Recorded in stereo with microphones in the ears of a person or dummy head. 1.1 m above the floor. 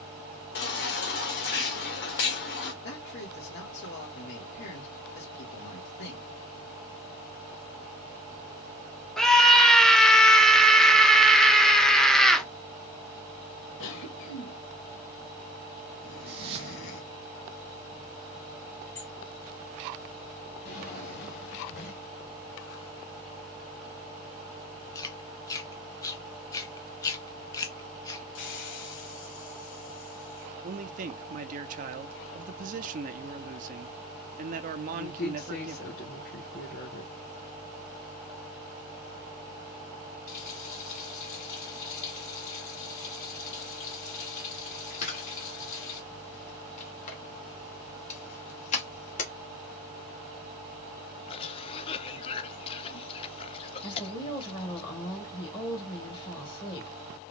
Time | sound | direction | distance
0.6 | a baby crying | 55° left (ahead or behind) | 1.2 m
2.8 | a man speaking | 50° left (ahead or behind) | 1.9 m
9.2 | a scream | 5° right (ahead or behind) | 0.9 m
13.8 | a cough | 60° left (ahead or behind) | 1.9 m
16.3 | a whoosh | 35° right (ahead or behind) | 0.7 m
18.9 | hammering | 15° left (ahead or behind) | 1.7 m
20.6 | a drawer | 45° left (ahead or behind) | 1.1 m
24.9 | chewing | 15° left (ahead or behind) | 0.6 m
28.4 | a hiss | 55° left (ahead or behind) | 0.9 m
30.6 | a man speaking | 45° right (ahead or behind) | 0.7 m
34.9 | a woman speaking | 45° left (ahead or behind) | 1.2 m
40.3 | a running tap | 35° left (ahead or behind) | 2.5 m
45.0 | a camera shutter | 35° left (ahead or behind) | 1.7 m
51.3 | a cough | 25° left (ahead or behind) | 0.6 m
53.8 | a woman speaking | 20° left (ahead or behind) | 2.0 m